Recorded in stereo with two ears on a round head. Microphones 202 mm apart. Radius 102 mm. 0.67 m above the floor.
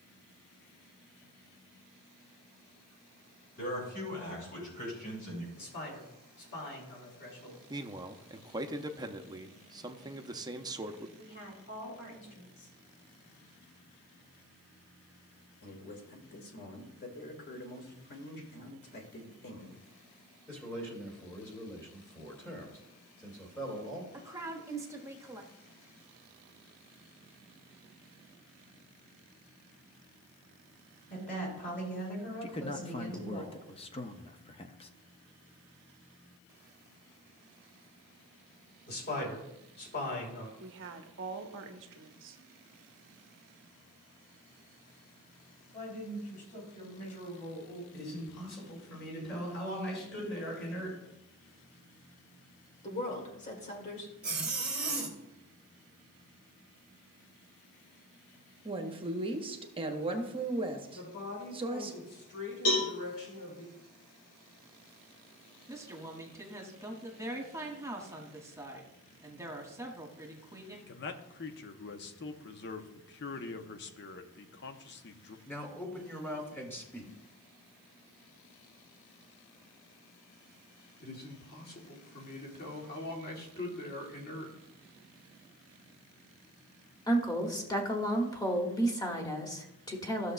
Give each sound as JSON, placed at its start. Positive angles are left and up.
{"t": 3.6, "sound": "a man speaking", "side_deg": 40, "distance_m": 4.0}
{"t": 5.5, "sound": "a man speaking", "side_deg": 55, "distance_m": 3.5}
{"t": 7.7, "sound": "a man speaking", "side_deg": -15, "distance_m": 0.6}
{"t": 11.2, "sound": "a woman speaking", "side_deg": 70, "distance_m": 3.5}
{"t": 15.6, "sound": "a man speaking", "side_deg": 50, "distance_m": 1.9}
{"t": 20.5, "sound": "a man speaking", "side_deg": 10, "distance_m": 2.5}
{"t": 24.1, "sound": "a woman speaking", "side_deg": -15, "distance_m": 1.1}
{"t": 31.1, "sound": "a woman speaking", "side_deg": 40, "distance_m": 4.0}
{"t": 32.4, "sound": "a man speaking", "side_deg": 25, "distance_m": 0.7}
{"t": 38.9, "sound": "a man speaking", "side_deg": 45, "distance_m": 3.0}
{"t": 40.6, "sound": "a woman speaking", "side_deg": -55, "distance_m": 1.0}
{"t": 45.7, "sound": "a woman speaking", "side_deg": 35, "distance_m": 4.5}
{"t": 47.9, "sound": "a man speaking", "side_deg": 50, "distance_m": 5.0}
{"t": 52.8, "sound": "a woman speaking", "side_deg": 30, "distance_m": 2.0}
{"t": 54.2, "sound": "a zipper", "side_deg": -5, "distance_m": 2.0}
{"t": 58.6, "sound": "a woman speaking", "side_deg": -25, "distance_m": 1.0}
{"t": 60.9, "sound": "a woman speaking", "side_deg": 75, "distance_m": 2.5}
{"t": 62.6, "sound": "a cowbell", "side_deg": 75, "distance_m": 5.0}
{"t": 65.7, "sound": "a woman speaking", "side_deg": -15, "distance_m": 1.2}
{"t": 70.9, "sound": "a man speaking", "side_deg": 50, "distance_m": 0.8}
{"t": 75.5, "sound": "a man speaking", "side_deg": 10, "distance_m": 1.8}
{"t": 81.0, "sound": "a man speaking", "side_deg": 45, "distance_m": 2.0}
{"t": 87.1, "sound": "a woman speaking", "side_deg": 15, "distance_m": 1.5}